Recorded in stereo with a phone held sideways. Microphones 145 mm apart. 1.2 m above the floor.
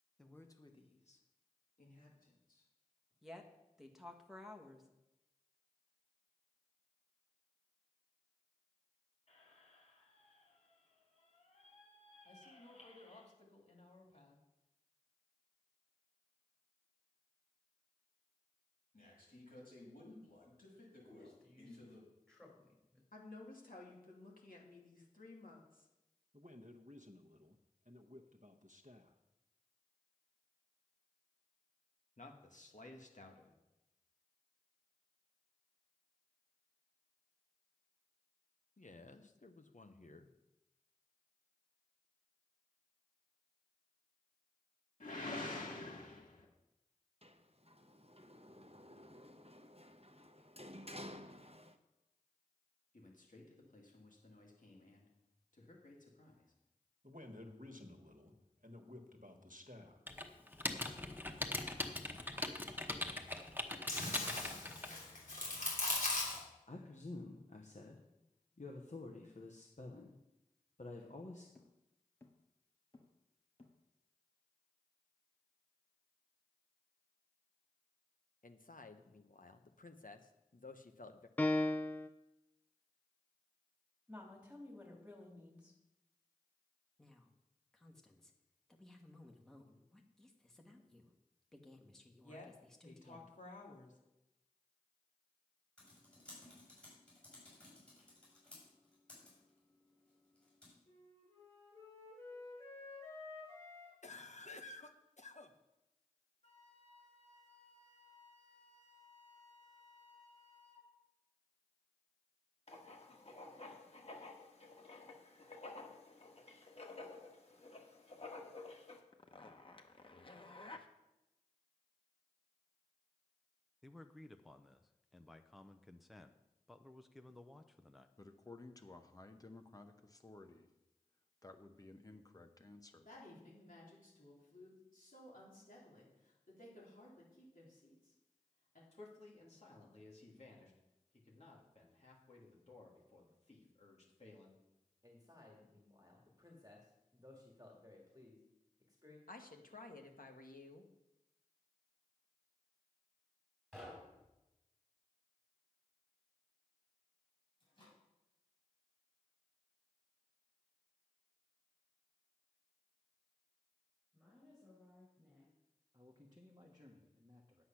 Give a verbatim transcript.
The words were these, inhabitants. Yet they talked for hours. I see no further obstacle in our path. Next, he cuts a wooden plug to fit the quill into the... Troubling. I've noticed how you've been looking at me these three months. The wind had risen a little, and it whipped about the staff. Not the slightest doubt of it. Yes, there was one here. She went straight to the place from which the noise came and, to her great surprise, the wind had risen a little, and it whipped about the staff. I presume, I said, you have authority for this spelling, but I have always... Inside, meanwhile, the princess, though she felt very... Mama, tell me what it really means. Now, Constance, that we have a moment alone, what is this about you? Began Mister York yes, as they stood they together. Talked for hours. They were agreed upon this, and by common consent, Butler was given the watch for the night. But according to a high democratic authority, that would be an incorrect answer. That evening, the magic stool flew so unsteadily that they could hardly keep their seats. And swiftly and silently as he vanished, he could not have been halfway to the door before the thief urged Phelan. Inside, meanwhile, the princess, though she felt very pleased, experienced... I should try it if I were you. Mine has arrived next. I will continue my journey in that direction.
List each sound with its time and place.
0.2 s a man speaking: 5° left (ahead or behind), 1.0 m; by 3.1 s 80° left, 3.5 m
3.2 s a woman speaking: centre (ahead or behind), 1.5 m
9.3 s a squeak: 50° left (ahead or behind), 3.5 m
12.2 s a man speaking: 55° left (ahead or behind), 2.5 m
18.9 s a man speaking: 85° left, 6 m
21.1 s a man speaking: 5° left (ahead or behind), 4.5 m
23.1 s a woman speaking: 75° left (ahead or behind), 2.5 m
26.3 s a man speaking: 60° right (ahead or behind), 0.8 m
32.2 s a man speaking: 60° left (ahead or behind), 1.6 m
38.8 s a man speaking: 60° left (ahead or behind), 0.9 m
45.0 s a whoosh: 65° left (ahead or behind), 1.8 m
47.2 s a sliding door: 45° right (ahead or behind), 0.6 m
52.9 s a man speaking: 65° left (ahead or behind), 1.9 m
57.0 s a man speaking: 65° right (ahead or behind), 1.4 m
60.1 s typing on a keyboard: 15° right (ahead or behind), 0.9 m
63.9 s chewing: 75° left (ahead or behind), 3.5 m
66.7 s a man speaking: 55° left (ahead or behind), 1.1 m
71.5 s footsteps: 5° left (ahead or behind), 1.4 m; by 73.8 s 45° left (ahead or behind), 1.7 m
78.4 s a man speaking: 70° left (ahead or behind), 0.9 m
81.4 s a piano: 10° left (ahead or behind), 0.5 m
84.1 s a woman speaking: 10° right (ahead or behind), 3 m
87.0 s a woman speaking: 5° left (ahead or behind), 1.5 m
92.2 s a woman speaking: 60° left (ahead or behind), 2.5 m
95.8 s typing on a keyboard: 5° left (ahead or behind), 6.5 m
100.9 s a flute: 20° left (ahead or behind), 4 m
104.0 s a cough: 55° left (ahead or behind), 1.0 m
106.4 s a flute: 45° left (ahead or behind), 1.9 m
112.7 s writing: 45° left (ahead or behind), 1.2 m
119.1 s a zipper: 35° left (ahead or behind), 0.8 m
123.8 s a man speaking: centre (ahead or behind), 0.5 m
128.2 s a man speaking: 25° left (ahead or behind), 0.9 m
133.1 s a woman speaking: 70° left (ahead or behind), 3.5 m
138.9 s a man speaking: 50° left (ahead or behind), 2.5 m
145.0 s a man speaking: 25° right (ahead or behind), 1.8 m
149.3 s a woman speaking: 75° left (ahead or behind), 1.2 m
153.7 s knocking: 5° left (ahead or behind), 5 m
157.6 s a microwave: 35° left (ahead or behind), 6.5 m
164.1 s a woman speaking: centre (ahead or behind), 5.5 m
165.9 s a man speaking: 25° right (ahead or behind), 1.2 m